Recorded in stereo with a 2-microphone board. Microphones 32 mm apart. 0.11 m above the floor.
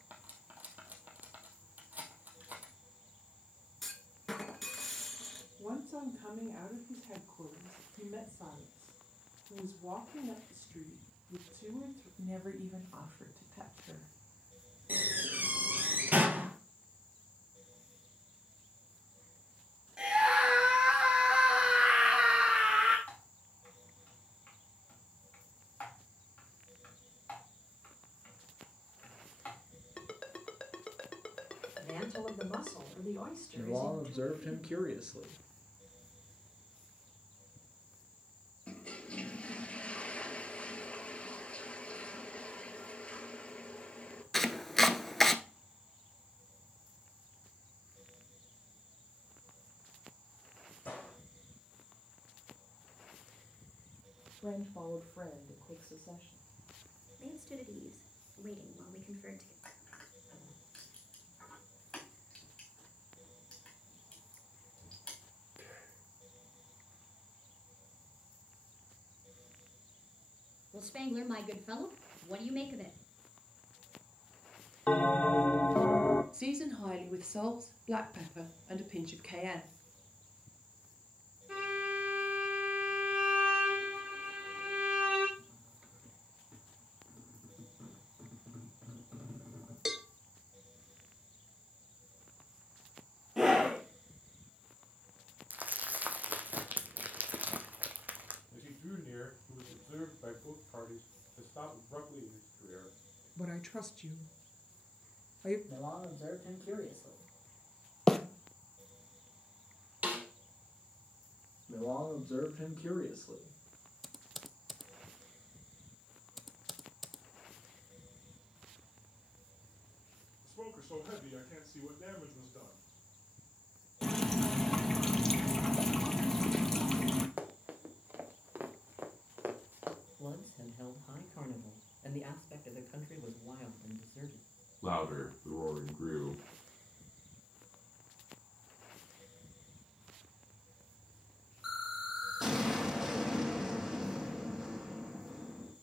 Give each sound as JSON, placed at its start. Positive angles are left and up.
{"t": 0.1, "sound": "cutlery clinking", "side_deg": -55, "distance_m": 2.0}
{"t": 3.8, "sound": "a clunk", "side_deg": 5, "distance_m": 1.2}
{"t": 5.6, "sound": "a woman speaking", "side_deg": -65, "distance_m": 3.5}
{"t": 12.2, "sound": "a woman speaking", "side_deg": -75, "distance_m": 3.5}
{"t": 14.9, "sound": "a door slam", "side_deg": -60, "distance_m": 1.6}
{"t": 20.0, "sound": "a scream", "side_deg": -25, "distance_m": 1.5}
{"t": 23.1, "sound": "typing on a keyboard", "side_deg": 45, "distance_m": 4.5}
{"t": 30.0, "sound": "a ringtone", "side_deg": 30, "distance_m": 0.9}
{"t": 31.8, "sound": "a woman speaking", "side_deg": 35, "distance_m": 6.5}
{"t": 33.5, "sound": "a man speaking", "side_deg": -30, "distance_m": 1.6}
{"t": 38.7, "sound": "a toilet flushing", "side_deg": 40, "distance_m": 0.9}
{"t": 44.3, "sound": "chopping", "side_deg": 10, "distance_m": 0.7}
{"t": 50.9, "sound": "a gunshot", "side_deg": 55, "distance_m": 5.5}
{"t": 54.4, "sound": "a woman speaking", "side_deg": 35, "distance_m": 5.5}
{"t": 57.2, "sound": "a woman speaking", "side_deg": -5, "distance_m": 2.0}
{"t": 59.6, "sound": "crushing", "side_deg": 20, "distance_m": 5.0}
{"t": 65.6, "sound": "whispering", "side_deg": -70, "distance_m": 4.5}
{"t": 70.7, "sound": "a woman speaking", "side_deg": -30, "distance_m": 1.9}
{"t": 74.9, "sound": "a bell", "side_deg": 50, "distance_m": 0.8}
{"t": 76.3, "sound": "a woman speaking", "side_deg": -25, "distance_m": 1.7}
{"t": 81.5, "sound": "a violin", "side_deg": -60, "distance_m": 3.5}
{"t": 85.4, "sound": "cutlery clinking", "side_deg": -30, "distance_m": 2.5}
{"t": 89.8, "sound": "a cowbell", "side_deg": -10, "distance_m": 0.5}
{"t": 93.4, "sound": "a scream", "side_deg": -15, "distance_m": 1.9}
{"t": 95.5, "sound": "crumpling", "side_deg": -60, "distance_m": 1.0}
{"t": 98.5, "sound": "a man speaking", "side_deg": 60, "distance_m": 3.5}
{"t": 103.4, "sound": "a woman speaking", "side_deg": 10, "distance_m": 1.4}
{"t": 105.7, "sound": "a man speaking", "side_deg": 55, "distance_m": 5.0}
{"t": 108.1, "sound": "a bird", "side_deg": 5, "distance_m": 0.8}
{"t": 110.0, "sound": "a snare drum", "side_deg": -50, "distance_m": 3.0}
{"t": 111.7, "sound": "a man speaking", "side_deg": 30, "distance_m": 5.0}
{"t": 114.0, "sound": "typing on a keyboard", "side_deg": -5, "distance_m": 0.5}
{"t": 120.4, "sound": "a man speaking", "side_deg": 20, "distance_m": 4.5}
{"t": 124.0, "sound": "dripping", "side_deg": 15, "distance_m": 0.9}
{"t": 127.4, "sound": "running footsteps", "side_deg": -55, "distance_m": 1.8}
{"t": 130.2, "sound": "a man speaking", "side_deg": 50, "distance_m": 1.9}
{"t": 134.8, "sound": "a man speaking", "side_deg": 60, "distance_m": 4.5}
{"t": 141.6, "sound": "an explosion", "side_deg": -15, "distance_m": 2.5}